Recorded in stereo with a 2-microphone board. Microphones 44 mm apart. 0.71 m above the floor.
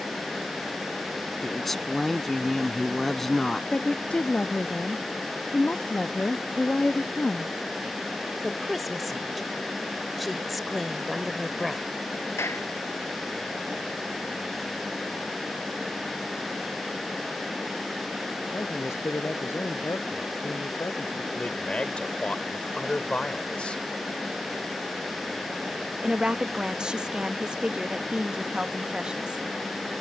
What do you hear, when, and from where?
1.4 s a man speaking: 5° left (ahead or behind)
3.7 s a woman speaking: 30° left (ahead or behind)
8.4 s a woman speaking: centre (ahead or behind)
12.4 s a clap: 75° left (ahead or behind)
18.5 s a man speaking: 75° left (ahead or behind)
21.3 s a man speaking: 30° left (ahead or behind)
26.0 s a woman speaking: 20° right (ahead or behind)